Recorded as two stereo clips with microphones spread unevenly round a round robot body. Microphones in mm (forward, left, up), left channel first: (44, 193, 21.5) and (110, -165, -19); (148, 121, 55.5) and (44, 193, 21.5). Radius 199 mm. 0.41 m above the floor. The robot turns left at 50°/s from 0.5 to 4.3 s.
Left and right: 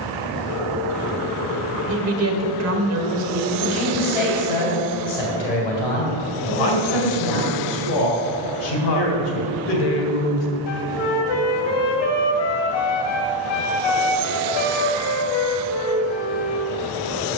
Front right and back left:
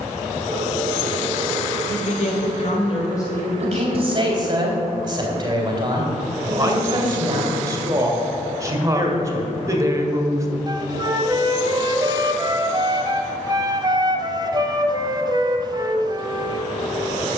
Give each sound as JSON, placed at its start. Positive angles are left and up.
{"t": 1.9, "sound": "a woman speaking", "azimuth_deg": -45, "distance_m": 1.6}
{"t": 3.6, "sound": "a man speaking", "azimuth_deg": 135, "distance_m": 3.5}
{"t": 6.4, "sound": "a man speaking", "azimuth_deg": 95, "distance_m": 2.0}
{"t": 8.8, "sound": "a woman speaking", "azimuth_deg": 95, "distance_m": 1.6}
{"t": 10.7, "sound": "a flute", "azimuth_deg": 90, "distance_m": 1.4}